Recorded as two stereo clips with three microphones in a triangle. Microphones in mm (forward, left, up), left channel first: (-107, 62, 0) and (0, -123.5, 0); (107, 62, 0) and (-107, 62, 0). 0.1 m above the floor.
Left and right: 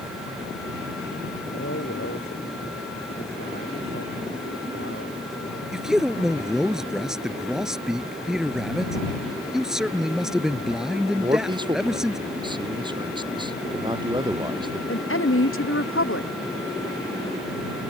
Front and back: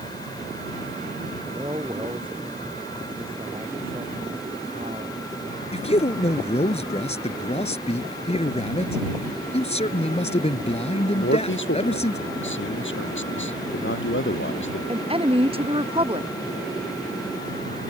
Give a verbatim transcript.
If you don't know Rosebreast, the grosbeak, Peter Rabbit, you certainly must have been blind and More deaf ever since... Serious crisis will not do otherwise. An enemy to the Republic.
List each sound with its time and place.
1.5 s a man speaking: 110° left; by 5.6 s 120° left
5.7 s a man speaking: 25° left
11.2 s a man speaking: 5° left
14.9 s a woman speaking: 115° left